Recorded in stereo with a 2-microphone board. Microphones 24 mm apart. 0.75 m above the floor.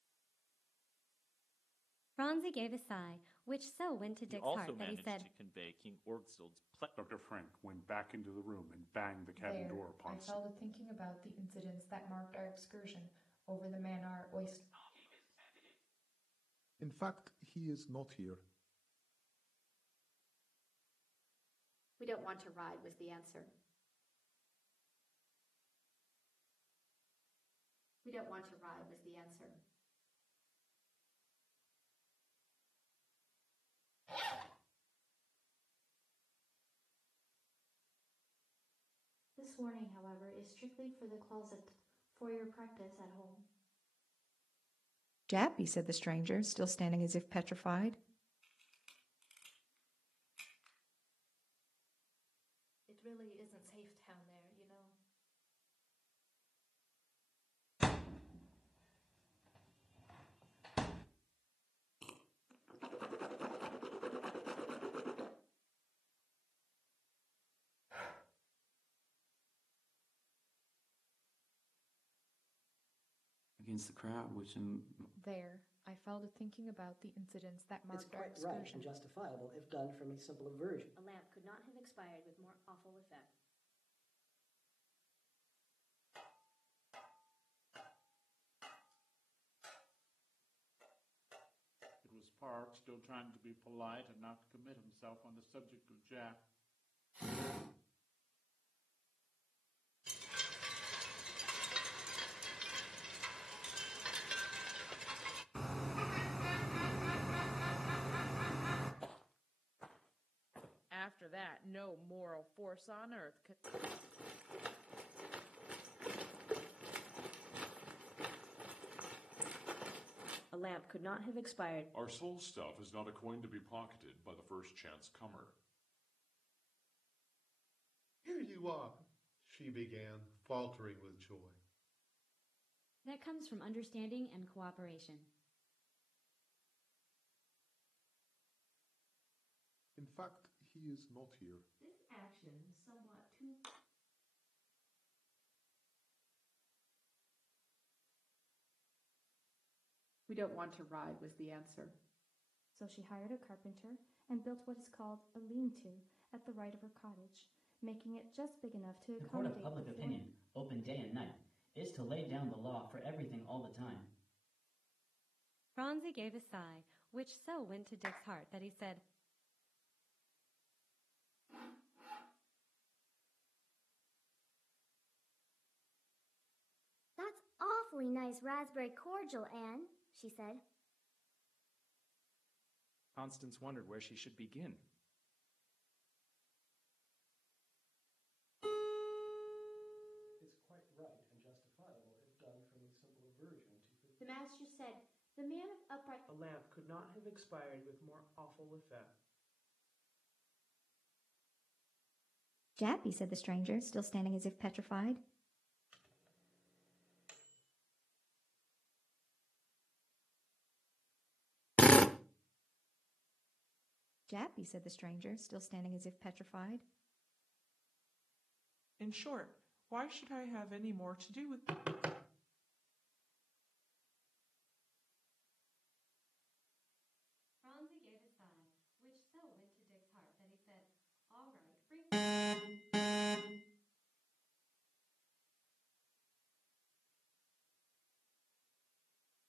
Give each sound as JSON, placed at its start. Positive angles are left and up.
{"t": 2.2, "sound": "a woman speaking", "side_deg": 50, "distance_m": 0.7}
{"t": 4.3, "sound": "a man speaking", "side_deg": 20, "distance_m": 0.5}
{"t": 7.0, "sound": "a man speaking", "side_deg": 20, "distance_m": 1.0}
{"t": 9.4, "sound": "a woman speaking", "side_deg": 30, "distance_m": 4.0}
{"t": 14.7, "sound": "whispering", "side_deg": -60, "distance_m": 1.2}
{"t": 16.8, "sound": "a man speaking", "side_deg": -10, "distance_m": 0.6}
{"t": 22.0, "sound": "a woman speaking", "side_deg": 40, "distance_m": 1.7}
{"t": 28.1, "sound": "a woman speaking", "side_deg": 0, "distance_m": 7.5}
{"t": 34.1, "sound": "a zipper", "side_deg": 45, "distance_m": 5.0}
{"t": 39.4, "sound": "a woman speaking", "side_deg": 0, "distance_m": 2.5}
{"t": 45.3, "sound": "a woman speaking", "side_deg": 25, "distance_m": 0.6}
{"t": 48.4, "sound": "a camera shutter", "side_deg": -20, "distance_m": 4.0}
{"t": 52.9, "sound": "a woman speaking", "side_deg": 0, "distance_m": 3.0}
{"t": 57.8, "sound": "a thud", "side_deg": 0, "distance_m": 0.9}
{"t": 62.0, "sound": "a whoosh", "side_deg": 15, "distance_m": 1.7}
{"t": 67.9, "sound": "breathing", "side_deg": -80, "distance_m": 4.0}
{"t": 73.6, "sound": "a man speaking", "side_deg": -10, "distance_m": 1.5}
{"t": 75.2, "sound": "a woman speaking", "side_deg": -25, "distance_m": 0.8}
{"t": 77.9, "sound": "a man speaking", "side_deg": -20, "distance_m": 2.5}
{"t": 81.0, "sound": "a woman speaking", "side_deg": -10, "distance_m": 2.5}
{"t": 86.2, "sound": "tapping", "side_deg": -40, "distance_m": 8.5}
{"t": 92.0, "sound": "a man speaking", "side_deg": -50, "distance_m": 1.6}
{"t": 97.2, "sound": "a drill", "side_deg": -70, "distance_m": 7.5}
{"t": 100.1, "sound": "a chime", "side_deg": -35, "distance_m": 0.6}
{"t": 105.5, "sound": "a bird", "side_deg": -10, "distance_m": 2.5}
{"t": 109.0, "sound": "footsteps", "side_deg": 35, "distance_m": 1.1}
{"t": 110.9, "sound": "a woman speaking", "side_deg": -5, "distance_m": 0.6}
{"t": 113.6, "sound": "a rattle", "side_deg": -65, "distance_m": 1.3}
{"t": 120.5, "sound": "a woman speaking", "side_deg": 40, "distance_m": 1.4}
{"t": 121.9, "sound": "a man speaking", "side_deg": -5, "distance_m": 1.8}
{"t": 128.2, "sound": "a man speaking", "side_deg": 5, "distance_m": 2.5}
{"t": 133.1, "sound": "a woman speaking", "side_deg": 30, "distance_m": 0.8}
{"t": 140.0, "sound": "a man speaking", "side_deg": 40, "distance_m": 1.2}
{"t": 141.8, "sound": "a woman speaking", "side_deg": -25, "distance_m": 6.5}
{"t": 143.6, "sound": "a clap", "side_deg": -40, "distance_m": 5.5}
{"t": 150.3, "sound": "a woman speaking", "side_deg": -65, "distance_m": 1.1}
{"t": 152.8, "sound": "a woman speaking", "side_deg": 0, "distance_m": 0.9}
{"t": 159.2, "sound": "a man speaking", "side_deg": 45, "distance_m": 5.5}
{"t": 165.8, "sound": "a woman speaking", "side_deg": -50, "distance_m": 0.5}
{"t": 168.0, "sound": "a clap", "side_deg": 15, "distance_m": 5.5}
{"t": 171.5, "sound": "sawing", "side_deg": -75, "distance_m": 1.3}
{"t": 177.2, "sound": "a woman speaking", "side_deg": 20, "distance_m": 0.7}
{"t": 183.2, "sound": "a man speaking", "side_deg": 25, "distance_m": 1.0}
{"t": 188.6, "sound": "a guitar", "side_deg": 15, "distance_m": 5.5}
{"t": 190.4, "sound": "a man speaking", "side_deg": -75, "distance_m": 6.0}
{"t": 194.2, "sound": "a woman speaking", "side_deg": 50, "distance_m": 1.7}
{"t": 196.3, "sound": "a woman speaking", "side_deg": -65, "distance_m": 2.5}
{"t": 202.8, "sound": "a woman speaking", "side_deg": 40, "distance_m": 0.5}
{"t": 205.9, "sound": "a microwave", "side_deg": -55, "distance_m": 2.5}
{"t": 211.8, "sound": "a drill", "side_deg": 60, "distance_m": 0.8}
{"t": 214.3, "sound": "a woman speaking", "side_deg": 20, "distance_m": 0.5}
{"t": 219.0, "sound": "a woman speaking", "side_deg": -40, "distance_m": 1.3}
{"t": 221.7, "sound": "knocking", "side_deg": -70, "distance_m": 1.7}
{"t": 227.6, "sound": "a woman speaking", "side_deg": -40, "distance_m": 6.5}
{"t": 232.1, "sound": "an alarm", "side_deg": -5, "distance_m": 3.0}